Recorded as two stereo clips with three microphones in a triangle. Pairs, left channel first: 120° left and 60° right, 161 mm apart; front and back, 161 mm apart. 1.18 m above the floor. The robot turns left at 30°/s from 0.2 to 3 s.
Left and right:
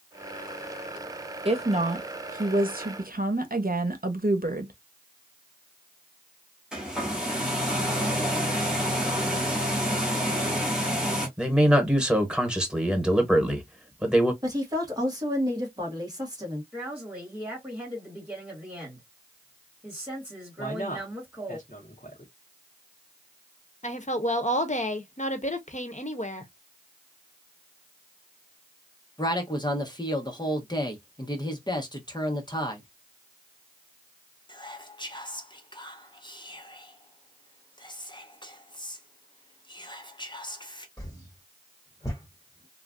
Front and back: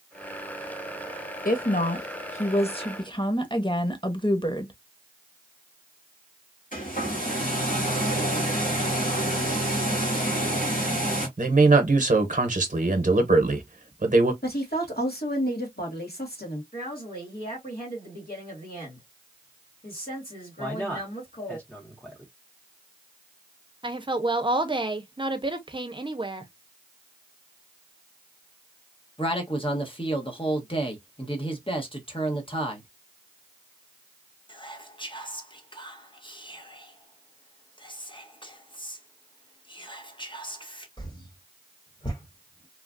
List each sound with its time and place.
1.4 s a woman speaking: 10° right, 0.8 m; by 4.7 s 55° right, 0.8 m
6.7 s a hair dryer: 25° left, 1.4 m
11.4 s a man speaking: 145° right, 0.7 m
14.4 s a woman speaking: 5° left, 1.5 m
16.7 s a woman speaking: 20° left, 2.5 m
20.6 s a man speaking: 85° left, 0.9 m
23.8 s a woman speaking: 135° left, 0.6 m
29.2 s a man speaking: 55° left, 0.9 m
34.5 s whispering: 60° left, 0.9 m
41.0 s a whoosh: 55° left, 1.4 m